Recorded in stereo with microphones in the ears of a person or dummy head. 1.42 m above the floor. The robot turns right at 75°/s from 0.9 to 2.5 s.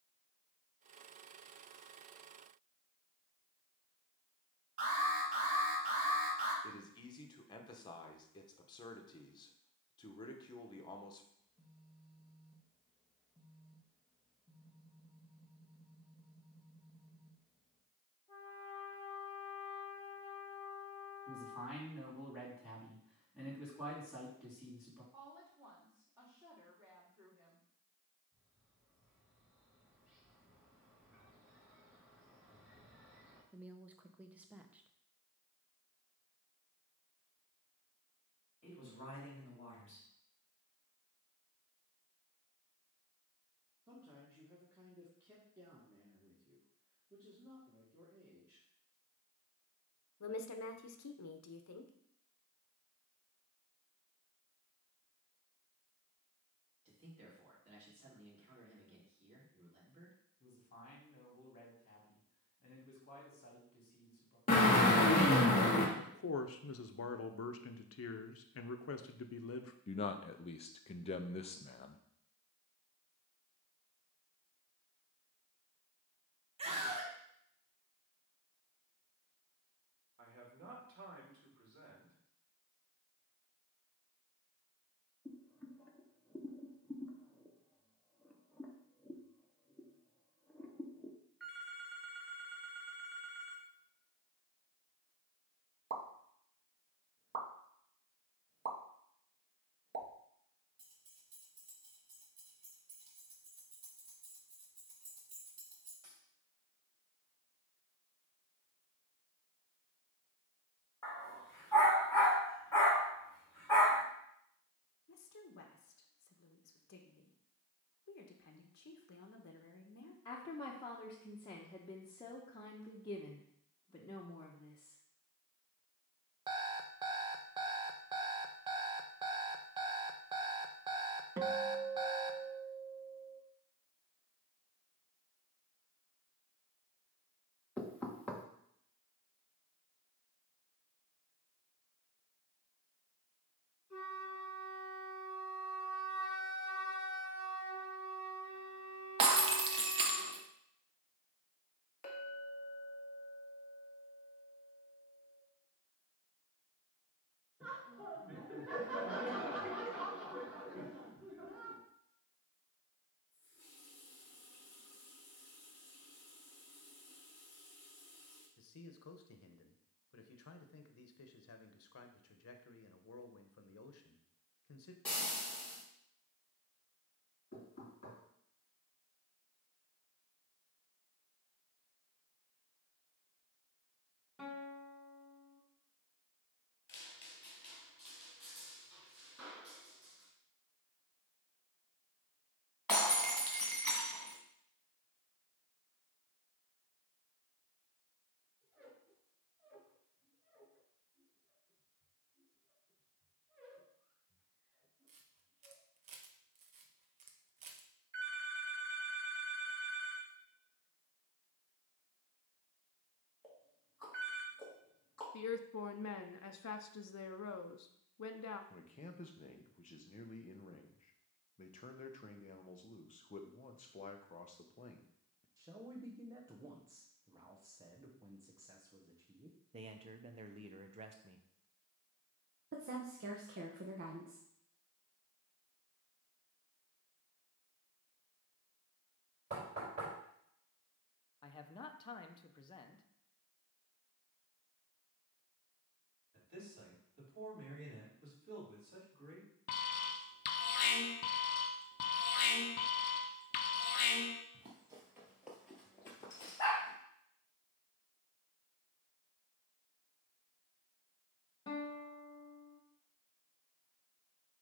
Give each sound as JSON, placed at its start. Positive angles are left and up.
{"t": 4.8, "sound": "an alarm", "side_deg": -45, "distance_m": 4.0}
{"t": 6.6, "sound": "a man speaking", "side_deg": 25, "distance_m": 1.0}
{"t": 11.4, "sound": "a phone buzzing", "side_deg": 0, "distance_m": 1.8}
{"t": 18.3, "sound": "a trumpet", "side_deg": 20, "distance_m": 2.0}
{"t": 21.3, "sound": "a man speaking", "side_deg": -5, "distance_m": 3.5}
{"t": 25.1, "sound": "a woman speaking", "side_deg": -15, "distance_m": 2.0}
{"t": 28.3, "sound": "a bird", "side_deg": -10, "distance_m": 3.0}
{"t": 33.5, "sound": "a woman speaking", "side_deg": -10, "distance_m": 0.7}
{"t": 38.6, "sound": "a man speaking", "side_deg": 35, "distance_m": 3.5}
{"t": 43.9, "sound": "a man speaking", "side_deg": -15, "distance_m": 1.7}
{"t": 50.2, "sound": "a woman speaking", "side_deg": 85, "distance_m": 0.9}
{"t": 56.9, "sound": "a man speaking", "side_deg": -40, "distance_m": 3.0}
{"t": 60.4, "sound": "a man speaking", "side_deg": 40, "distance_m": 3.0}
{"t": 64.5, "sound": "a drill", "side_deg": 30, "distance_m": 1.3}
{"t": 66.0, "sound": "a man speaking", "side_deg": 70, "distance_m": 0.8}
{"t": 69.9, "sound": "a man speaking", "side_deg": 30, "distance_m": 0.5}
{"t": 76.6, "sound": "a scream", "side_deg": -25, "distance_m": 1.3}
{"t": 80.2, "sound": "a man speaking", "side_deg": -60, "distance_m": 2.5}
{"t": 85.2, "sound": "boiling", "side_deg": 5, "distance_m": 0.9}
{"t": 91.4, "sound": "a phone ringing", "side_deg": 0, "distance_m": 2.5}
{"t": 95.9, "sound": "a pop", "side_deg": -60, "distance_m": 1.0}
{"t": 100.8, "sound": "keys jangling", "side_deg": -55, "distance_m": 2.5}
{"t": 106.0, "sound": "a dropped coin", "side_deg": -25, "distance_m": 2.0}
{"t": 111.0, "sound": "a dog barking", "side_deg": 15, "distance_m": 2.0}
{"t": 115.1, "sound": "a woman speaking", "side_deg": 55, "distance_m": 1.2}
{"t": 120.2, "sound": "a woman speaking", "side_deg": 20, "distance_m": 0.9}
{"t": 126.5, "sound": "an alarm clock", "side_deg": -25, "distance_m": 0.5}
{"t": 131.4, "sound": "a guitar", "side_deg": -20, "distance_m": 0.5}
{"t": 137.8, "sound": "knocking", "side_deg": 5, "distance_m": 0.8}
{"t": 143.9, "sound": "a flute", "side_deg": -5, "distance_m": 3.0}
{"t": 149.2, "sound": "breaking glass", "side_deg": -30, "distance_m": 0.8}
{"t": 152.0, "sound": "a clink", "side_deg": 35, "distance_m": 1.3}
{"t": 157.6, "sound": "laughter", "side_deg": -10, "distance_m": 3.5}
{"t": 163.3, "sound": "a running tap", "side_deg": 10, "distance_m": 2.0}
{"t": 168.6, "sound": "a man speaking", "side_deg": 75, "distance_m": 0.9}
{"t": 175.1, "sound": "frying", "side_deg": 5, "distance_m": 1.8}
{"t": 177.5, "sound": "knocking", "side_deg": 40, "distance_m": 3.0}
{"t": 184.4, "sound": "a guitar", "side_deg": 0, "distance_m": 1.4}
{"t": 186.9, "sound": "footsteps", "side_deg": 15, "distance_m": 1.7}
{"t": 192.9, "sound": "breaking glass", "side_deg": 5, "distance_m": 2.0}
{"t": 198.6, "sound": "a squeak", "side_deg": -10, "distance_m": 3.5}
{"t": 205.1, "sound": "a camera shutter", "side_deg": -35, "distance_m": 0.8}
{"t": 208.1, "sound": "a phone ringing", "side_deg": -25, "distance_m": 3.5}
{"t": 213.4, "sound": "ticking", "side_deg": 5, "distance_m": 2.0}
{"t": 215.3, "sound": "a woman speaking", "side_deg": 85, "distance_m": 0.6}
{"t": 218.7, "sound": "a man speaking", "side_deg": 30, "distance_m": 0.8}
{"t": 225.6, "sound": "a man speaking", "side_deg": -15, "distance_m": 1.1}
{"t": 229.7, "sound": "a man speaking", "side_deg": -25, "distance_m": 0.7}
{"t": 232.7, "sound": "a woman speaking", "side_deg": -50, "distance_m": 1.0}
{"t": 239.5, "sound": "knocking", "side_deg": -45, "distance_m": 4.0}
{"t": 241.4, "sound": "a man speaking", "side_deg": 25, "distance_m": 0.6}
{"t": 246.3, "sound": "a man speaking", "side_deg": -45, "distance_m": 3.5}
{"t": 249.7, "sound": "an alarm", "side_deg": 50, "distance_m": 0.7}
{"t": 254.5, "sound": "running footsteps", "side_deg": -30, "distance_m": 1.7}
{"t": 256.6, "sound": "a dog barking", "side_deg": 20, "distance_m": 2.5}
{"t": 261.7, "sound": "a guitar", "side_deg": 25, "distance_m": 1.0}